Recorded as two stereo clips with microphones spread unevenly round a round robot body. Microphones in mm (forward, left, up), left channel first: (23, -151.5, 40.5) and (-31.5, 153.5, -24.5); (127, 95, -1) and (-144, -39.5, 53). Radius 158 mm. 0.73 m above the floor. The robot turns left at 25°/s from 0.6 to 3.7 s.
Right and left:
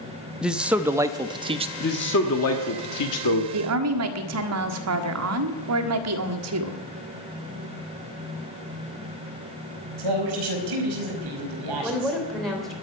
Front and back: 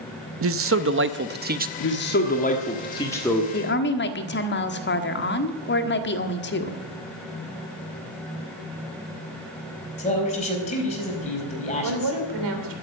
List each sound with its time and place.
0.4 s a man speaking: 170° left, 0.7 m; by 1.7 s 145° left, 0.7 m
1.8 s a man speaking: 15° right, 1.3 m; by 3.4 s 55° right, 1.3 m
3.5 s a woman speaking: 75° left, 1.4 m
10.0 s a man speaking: 95° left, 4.5 m
11.8 s a woman speaking: 175° right, 3.5 m